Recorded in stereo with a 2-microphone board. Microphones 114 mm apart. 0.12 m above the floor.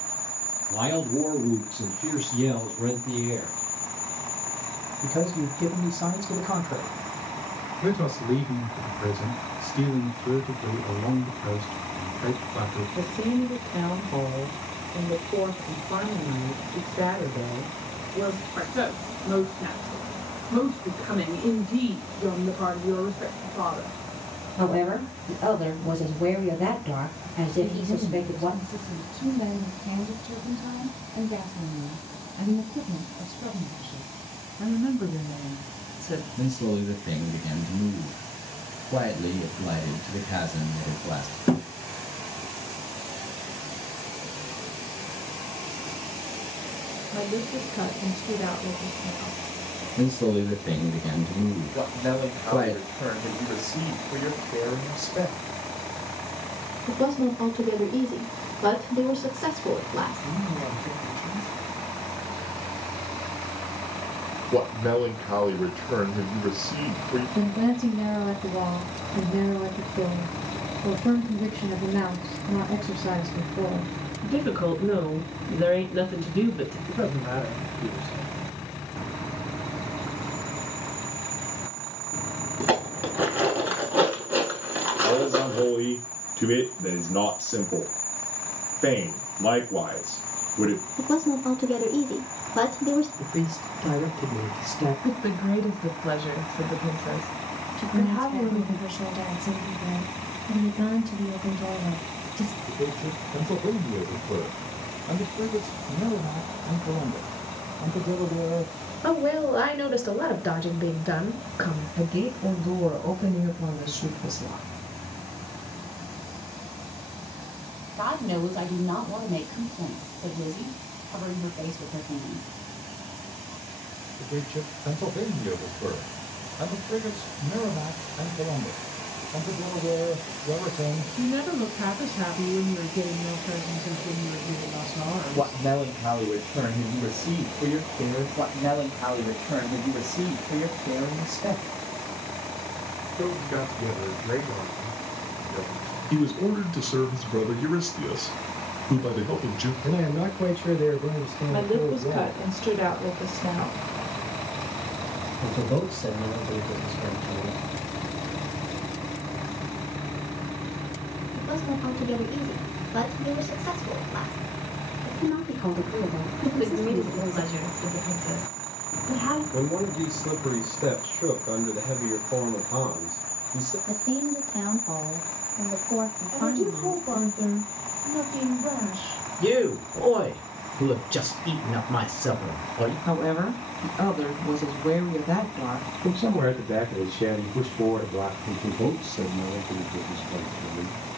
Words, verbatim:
Wild war whoops and fierce yells rent the air. Because you've given me signs to the contrary. Let us leaving for the present, stealing furtively along the coast and plate-cluttered. Ascending the town hall in the fourth and final night of Saturday was so most natural, most becoming indeed on the part of your respected father. However, the other was as wary of that dark as if he suspected what consisted of two men with cans of turpentine and gasoline and an equipment of scrubbing brushes. I remember your name, said. Then slowly the thing began to move. Quietly it glided to the chasm it had blasted. My lip was cut and stood out like a snout. Then slowly the thing began to move. What melancholy return did you receive for your care and respect? It was not altogether easy, but they were successful at last. What melancholy return have you received for your... From glancing narrow at the wall, and narrow at the floor, for firm conviction of the mouse not exercised before. Difficult, no. There ain't nothing to do but... It doesn't matter, Peter said. All is unholy to it that is not simple. Fame, likewise, would it... It was not altogether easy, but they were... The priest directed me to step... With the greatest of pleasure, said the princess. She could have her over her shoulder at Sylvie bed, and he had gone to the open doorway. Just... The dates of Pennsylvania's birth, and the frigates Merrimack and Columbus, and the Delaware... Oh, well, I noticed a lot of dodging being done. Come. A gate or door opening upon the ship was locked. God knows I do not want to make complaints, said Lizzie, covering her face with her hands. The great ship Pennsylvania was birthed, and the frigates Merrimack and Columbus, and the Delaware, Raritan. You never looked half as happy when you were getting your presents as when you were giving us ours. What melancholy return have you received for your care? What melancholy return have you received for your care and respect? So he got together a great army. He was ordered to serve his brother Eurystheus, who by the help of Jupiter... And I am not quite sure they are going to stand... My lip was cut and stood out like a snout. With the boat, said Melody, was his friend told. It was not altogether easy, but they were successful at last. It cannot be called agreeable. With the greatest of pleasure, said the princess. But how... When one of these slippery steps shook under the heavier form of Hans, he said... The scene in the town hall, in the fourth and final... And I do hope, Arthur, you're not being rash. You, boy, who have just eaten up my supper. Are you? However, the other was as wary of that dark. From somewhere at the back of the shed, he pushed forward a block. With the boats, said Molly to the Christmas party children.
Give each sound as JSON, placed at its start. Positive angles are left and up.
{"t": 0.7, "sound": "a man speaking", "side_deg": 25, "distance_m": 1.6}
{"t": 5.0, "sound": "a man speaking", "side_deg": 5, "distance_m": 1.7}
{"t": 7.8, "sound": "a man speaking", "side_deg": 15, "distance_m": 2.0}
{"t": 12.9, "sound": "a woman speaking", "side_deg": -30, "distance_m": 1.4}
{"t": 18.5, "sound": "a woman speaking", "side_deg": -10, "distance_m": 1.8}
{"t": 24.6, "sound": "a woman speaking", "side_deg": -5, "distance_m": 2.0}
{"t": 27.6, "sound": "a woman speaking", "side_deg": -45, "distance_m": 1.7}
{"t": 34.6, "sound": "a woman speaking", "side_deg": 15, "distance_m": 1.1}
{"t": 36.4, "sound": "a man speaking", "side_deg": 30, "distance_m": 1.6}
{"t": 41.5, "sound": "a thud", "side_deg": 35, "distance_m": 0.8}
{"t": 47.1, "sound": "a woman speaking", "side_deg": 30, "distance_m": 1.4}
{"t": 50.0, "sound": "a man speaking", "side_deg": 15, "distance_m": 1.7}
{"t": 51.7, "sound": "a man speaking", "side_deg": 25, "distance_m": 1.8}
{"t": 56.9, "sound": "a woman speaking", "side_deg": -30, "distance_m": 1.3}
{"t": 60.2, "sound": "a man speaking", "side_deg": -35, "distance_m": 2.5}
{"t": 64.5, "sound": "a man speaking", "side_deg": -10, "distance_m": 1.1}
{"t": 67.3, "sound": "a woman speaking", "side_deg": -45, "distance_m": 2.5}
{"t": 74.2, "sound": "a woman speaking", "side_deg": -20, "distance_m": 1.7}
{"t": 76.9, "sound": "a man speaking", "side_deg": -20, "distance_m": 1.4}
{"t": 82.6, "sound": "dishes clattering", "side_deg": -15, "distance_m": 0.8}
{"t": 85.0, "sound": "a man speaking", "side_deg": 20, "distance_m": 1.1}
{"t": 91.0, "sound": "a woman speaking", "side_deg": 15, "distance_m": 1.1}
{"t": 93.2, "sound": "a man speaking", "side_deg": -10, "distance_m": 3.0}
{"t": 95.0, "sound": "a woman speaking", "side_deg": 15, "distance_m": 1.6}
{"t": 97.8, "sound": "a woman speaking", "side_deg": -5, "distance_m": 3.0}
{"t": 102.7, "sound": "a man speaking", "side_deg": -25, "distance_m": 2.0}
{"t": 109.0, "sound": "a woman speaking", "side_deg": 20, "distance_m": 1.2}
{"t": 112.0, "sound": "a woman speaking", "side_deg": -30, "distance_m": 1.5}
{"t": 118.0, "sound": "a woman speaking", "side_deg": -35, "distance_m": 2.5}
{"t": 124.2, "sound": "a man speaking", "side_deg": -10, "distance_m": 2.0}
{"t": 131.2, "sound": "a woman speaking", "side_deg": -25, "distance_m": 1.3}
{"t": 135.3, "sound": "a man speaking", "side_deg": -10, "distance_m": 3.0}
{"t": 138.4, "sound": "a man speaking", "side_deg": -25, "distance_m": 2.5}
{"t": 143.2, "sound": "a man speaking", "side_deg": 15, "distance_m": 1.2}
{"t": 146.1, "sound": "a man speaking", "side_deg": 0, "distance_m": 1.3}
{"t": 149.8, "sound": "a man speaking", "side_deg": 15, "distance_m": 1.4}
{"t": 151.5, "sound": "a woman speaking", "side_deg": -30, "distance_m": 1.4}
{"t": 155.4, "sound": "a man speaking", "side_deg": 10, "distance_m": 1.7}
{"t": 161.4, "sound": "a woman speaking", "side_deg": 20, "distance_m": 1.7}
{"t": 165.1, "sound": "a woman speaking", "side_deg": -30, "distance_m": 1.9}
{"t": 166.4, "sound": "a woman speaking", "side_deg": 10, "distance_m": 1.7}
{"t": 169.5, "sound": "a man speaking", "side_deg": -35, "distance_m": 1.7}
{"t": 173.9, "sound": "a woman speaking", "side_deg": -30, "distance_m": 2.0}
{"t": 176.3, "sound": "a woman speaking", "side_deg": -20, "distance_m": 3.0}
{"t": 179.4, "sound": "a man speaking", "side_deg": 15, "distance_m": 1.3}
{"t": 183.1, "sound": "a woman speaking", "side_deg": 25, "distance_m": 1.1}
{"t": 186.0, "sound": "a man speaking", "side_deg": -30, "distance_m": 2.0}
{"t": 188.4, "sound": "a man speaking", "side_deg": -20, "distance_m": 2.5}